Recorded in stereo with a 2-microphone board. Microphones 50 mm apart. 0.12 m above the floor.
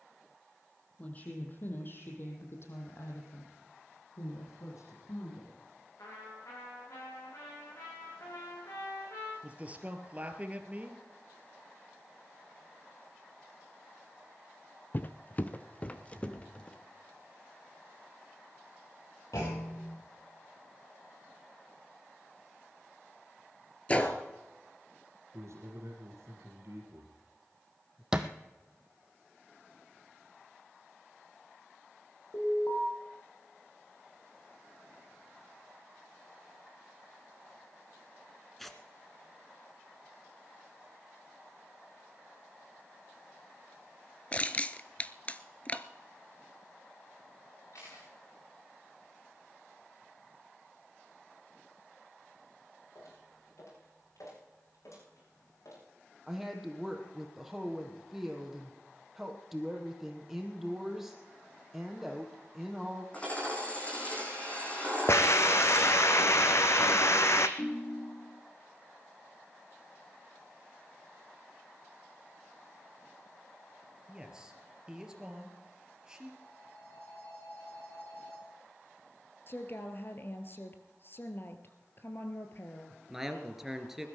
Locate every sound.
1.0 s a woman speaking: 30° left (ahead or behind), 4 m; by 5.6 s 80° left, 6 m
6.0 s a trumpet: 80° left, 9.5 m
9.4 s a man speaking: 30° right (ahead or behind), 2 m
14.9 s footsteps: 40° left (ahead or behind), 0.8 m; by 16.8 s 25° left (ahead or behind), 2 m
19.3 s a clunk: 80° left, 6 m
23.9 s a gunshot: 25° left (ahead or behind), 1.7 m
25.3 s a man speaking: 65° right (ahead or behind), 3.5 m
28.1 s a thud: 10° right (ahead or behind), 1.2 m
32.3 s an alarm: 75° left (ahead or behind), 5.5 m
38.6 s tearing paper: centre (ahead or behind), 1.4 m
44.3 s crushing: 25° left (ahead or behind), 0.7 m
47.7 s a camera shutter: 70° left (ahead or behind), 9.5 m
53.0 s footsteps: 75° left (ahead or behind), 9.5 m; by 55.8 s 85° left, 10.5 m
56.3 s a woman speaking: 5° right (ahead or behind), 3 m
63.1 s hammering: 25° left (ahead or behind), 6.5 m
65.1 s a hiss: 65° left (ahead or behind), 1.1 m
67.6 s a ringtone: 55° left (ahead or behind), 1.9 m
74.1 s a man speaking: 15° right (ahead or behind), 3 m
76.4 s a phone ringing: 55° left (ahead or behind), 10 m
79.5 s a woman speaking: 45° left (ahead or behind), 2 m
83.1 s a man speaking: 10° right (ahead or behind), 2.5 m